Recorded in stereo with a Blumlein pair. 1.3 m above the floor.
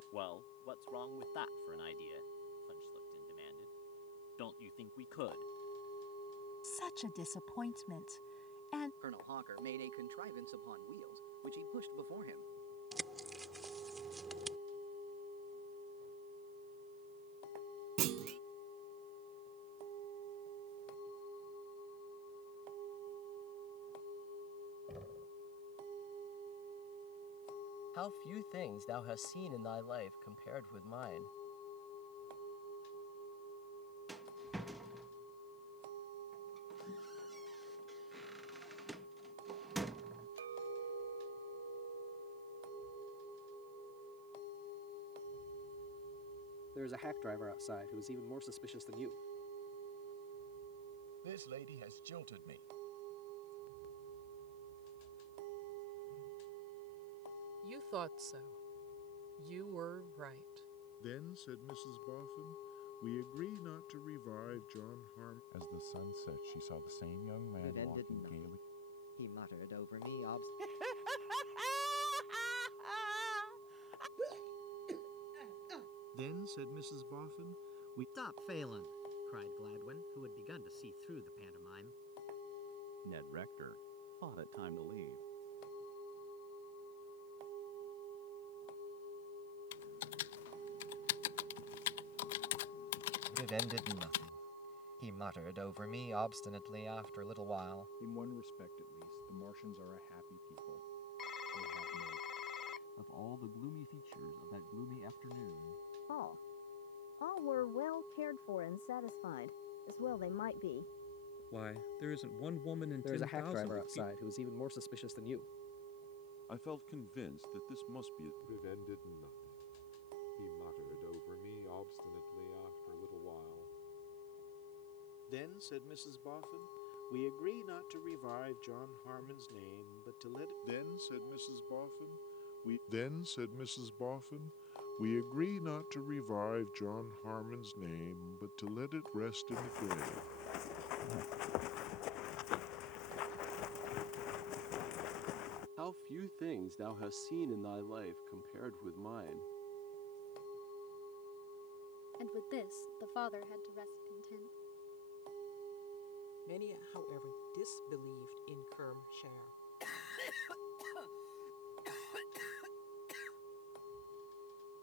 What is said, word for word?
Well, what's wrong with that for an idea? Von-Schlichten demanded. Don't you think we could? Such a disappointment. And Colonel Hawker made a contrivance upon wheels, which he pushed before him. How few things thou hast seen in thy life compared with mine. There is a hack driver outside who is even more suspicious than you. This lady has jilted me. You thought so. You were right. Then, said Missus Boffin, we agree not to revive John Harm. As the sun set, she saw the same young man walking gaily. He muttered over me, obs. Then, said Missus Boffin, we... Stop, Phelan, cried Gladwin, who had begun to see through the pantomime. Ned Rector thought it time to leave. It ended in nothing. He muttered over me obstinately after a little while. In one respect, at least, the Martians are a happy people. They have no... Of all the gloomy features of that gloomy afternoon... All. All were well cared for and satisfied, as well they might be. Why, there isn't one woman in ten thousand... There's a hack driver outside who is even more suspicious than you. I felt convinced that this must be... It ended in nothing. He muttered over me obstinately after a little while. Then, said Missus Boffin, we agree not to revive John Harmon's name, but to let it... Then, said Missus Boffin, we... Then, said Missus Boffin, we agree not to revive John Harmon's name, but to let it rest in the grave. How few things thou hast seen in thy life compared with mine. And with this, the father had to rest content. Many, however, disbelieved in Kerm Sher.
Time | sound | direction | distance
0.1 | a man speaking | 45° left | ?
6.6 | a woman speaking | 15° left | ?
9.0 | a man speaking | 60° right | ?
12.9 | a bird | 5° right | ?
18.0 | a clunk | 40° right | ?
24.9 | knocking | straight ahead | ?
27.9 | a man speaking | 30° left | ?
34.1 | a rattle | 5° right | ?
40.4 | a clink | 65° right | ?
46.8 | a man speaking | 5° right | ?
51.2 | a man speaking | 60° right | ?
57.6 | a woman speaking | 30° right | ?
61.0 | a man speaking | 35° left | ?
65.5 | a man speaking | 55° left | ?
67.6 | a man speaking | 70° left | ?
70.6 | laughter | 5° right | ?
74.2 | a shout | 10° right | ?
76.1 | a man speaking | 40° right | ?
78.2 | a man speaking | 10° left | ?
83.0 | a man speaking | 60° right | ?
89.7 | typing on a keyboard | 55° left | ?
93.3 | a man speaking | 10° right | ?
98.0 | a man speaking | 30° left | ?
101.2 | typing on a keyboard | 25° left | ?
103.0 | a man speaking | 45° left | ?
106.1 | a woman speaking | 55° left | ?
111.5 | a man speaking | 25° left | ?
113.0 | a man speaking | 30° left | ?
116.5 | a man speaking | 20° left | ?
118.4 | a man speaking | 50° left | ?
125.3 | a man speaking | 45° left | ?
130.6 | a man speaking | 60° left | ?
132.9 | a man speaking | 15° left | ?
139.5 | running footsteps | 40° left | ?
145.8 | a man speaking | 25° right | ?
152.2 | a woman speaking | 45° left | ?
156.5 | a woman speaking | 55° left | ?
159.8 | a cough | 25° left | ?